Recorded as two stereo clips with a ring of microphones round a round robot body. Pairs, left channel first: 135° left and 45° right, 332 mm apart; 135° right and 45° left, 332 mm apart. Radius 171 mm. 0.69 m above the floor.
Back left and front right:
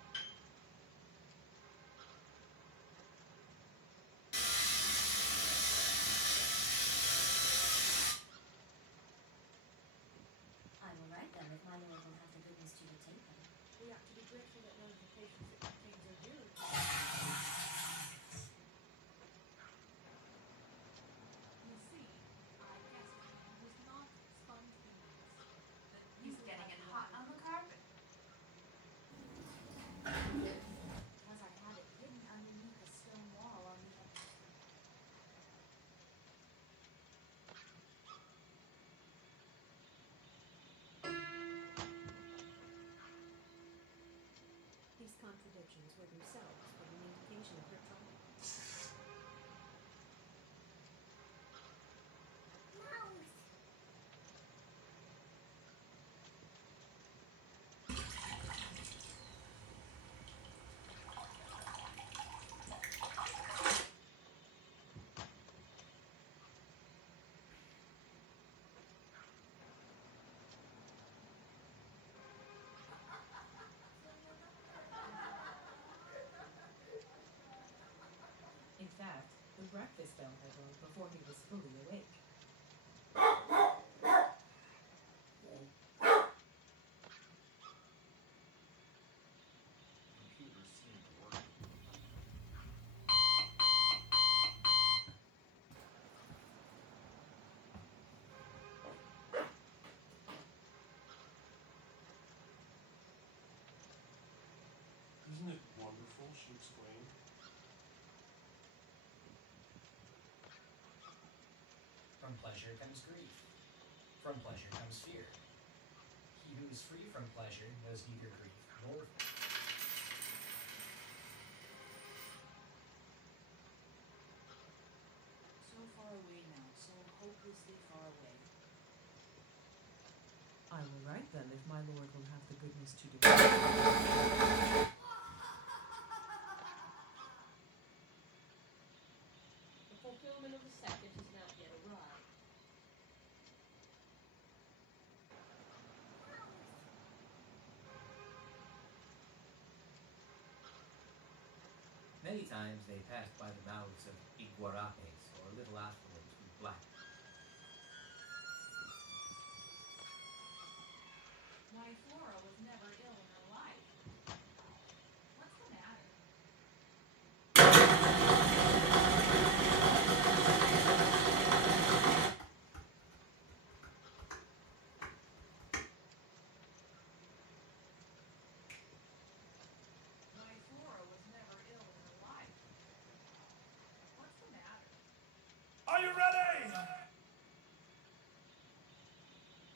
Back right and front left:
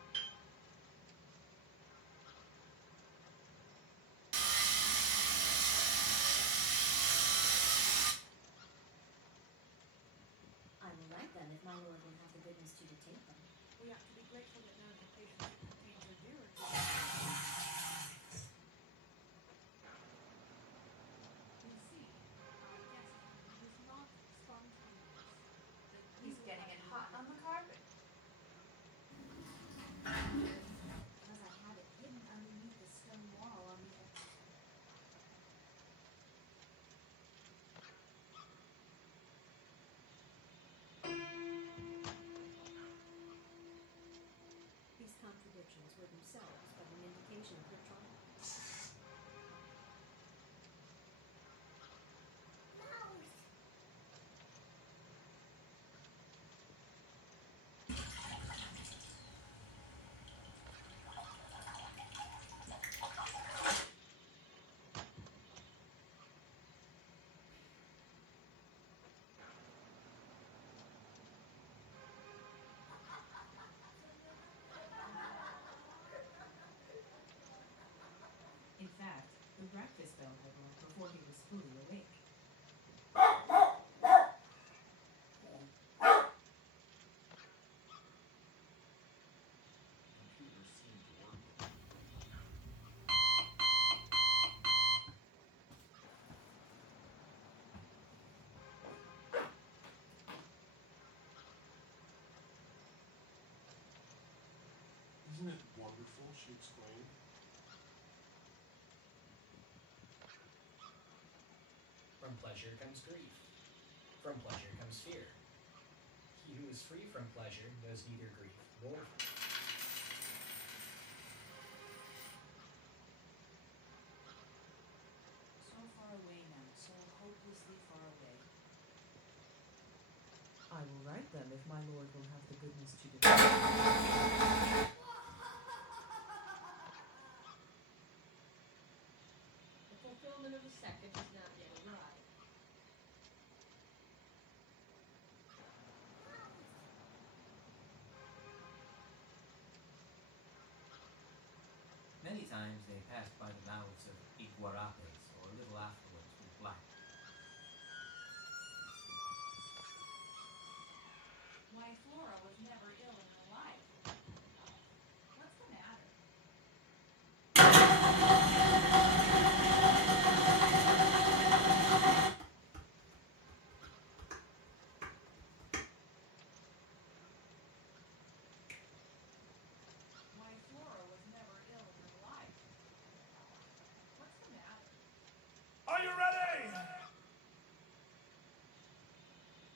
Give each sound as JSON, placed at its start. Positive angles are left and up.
{"t": 0.1, "sound": "a piano", "azimuth_deg": 105, "distance_m": 1.3}
{"t": 4.3, "sound": "sawing", "azimuth_deg": 75, "distance_m": 0.5}
{"t": 10.8, "sound": "a woman speaking", "azimuth_deg": 145, "distance_m": 1.5}
{"t": 13.8, "sound": "a woman speaking", "azimuth_deg": -105, "distance_m": 0.8}
{"t": 16.6, "sound": "a toilet flushing", "azimuth_deg": 145, "distance_m": 0.9}
{"t": 21.6, "sound": "a woman speaking", "azimuth_deg": -75, "distance_m": 1.0}
{"t": 26.2, "sound": "a woman speaking", "azimuth_deg": 145, "distance_m": 1.8}
{"t": 29.1, "sound": "a sliding door", "azimuth_deg": -125, "distance_m": 1.1}
{"t": 31.1, "sound": "a woman speaking", "azimuth_deg": 120, "distance_m": 1.6}
{"t": 34.1, "sound": "a camera shutter", "azimuth_deg": -70, "distance_m": 0.9}
{"t": 41.0, "sound": "a piano", "azimuth_deg": -135, "distance_m": 1.1}
{"t": 45.0, "sound": "a woman speaking", "azimuth_deg": 5, "distance_m": 0.5}
{"t": 48.4, "sound": "tearing paper", "azimuth_deg": -95, "distance_m": 0.7}
{"t": 52.7, "sound": "a child speaking", "azimuth_deg": -170, "distance_m": 1.3}
{"t": 57.9, "sound": "a splash", "azimuth_deg": -85, "distance_m": 0.9}
{"t": 62.8, "sound": "a finger snap", "azimuth_deg": -15, "distance_m": 0.7}
{"t": 67.5, "sound": "whispering", "azimuth_deg": 180, "distance_m": 1.9}
{"t": 72.9, "sound": "laughter", "azimuth_deg": -165, "distance_m": 1.1}
{"t": 78.8, "sound": "a woman speaking", "azimuth_deg": -115, "distance_m": 1.3}
{"t": 83.2, "sound": "a dog barking", "azimuth_deg": -110, "distance_m": 0.8}
{"t": 90.1, "sound": "a man speaking", "azimuth_deg": -90, "distance_m": 1.2}
{"t": 91.6, "sound": "an alarm clock", "azimuth_deg": 100, "distance_m": 0.8}
{"t": 95.1, "sound": "footsteps", "azimuth_deg": 35, "distance_m": 0.7}
{"t": 98.8, "sound": "a zipper", "azimuth_deg": -120, "distance_m": 0.7}
{"t": 105.2, "sound": "a man speaking", "azimuth_deg": 130, "distance_m": 1.6}
{"t": 112.2, "sound": "a man speaking", "azimuth_deg": 140, "distance_m": 1.7}
{"t": 119.2, "sound": "a dropped coin", "azimuth_deg": -110, "distance_m": 0.8}
{"t": 125.6, "sound": "a woman speaking", "azimuth_deg": -140, "distance_m": 0.9}
{"t": 130.7, "sound": "a woman speaking", "azimuth_deg": -35, "distance_m": 0.5}
{"t": 133.2, "sound": "a drill", "azimuth_deg": -85, "distance_m": 1.5}
{"t": 134.9, "sound": "laughter", "azimuth_deg": 115, "distance_m": 0.8}
{"t": 139.9, "sound": "a woman speaking", "azimuth_deg": 80, "distance_m": 1.0}
{"t": 146.1, "sound": "a child speaking", "azimuth_deg": 180, "distance_m": 0.7}
{"t": 152.2, "sound": "a man speaking", "azimuth_deg": -85, "distance_m": 1.3}
{"t": 156.9, "sound": "a squeak", "azimuth_deg": -170, "distance_m": 1.4}
{"t": 161.7, "sound": "a woman speaking", "azimuth_deg": 180, "distance_m": 2.0}
{"t": 167.6, "sound": "a drill", "azimuth_deg": -20, "distance_m": 0.8}
{"t": 172.4, "sound": "dishes clattering", "azimuth_deg": 115, "distance_m": 1.3}
{"t": 178.7, "sound": "a finger snap", "azimuth_deg": 135, "distance_m": 1.7}
{"t": 180.3, "sound": "a woman speaking", "azimuth_deg": 150, "distance_m": 0.9}
{"t": 185.9, "sound": "a shout", "azimuth_deg": -50, "distance_m": 0.6}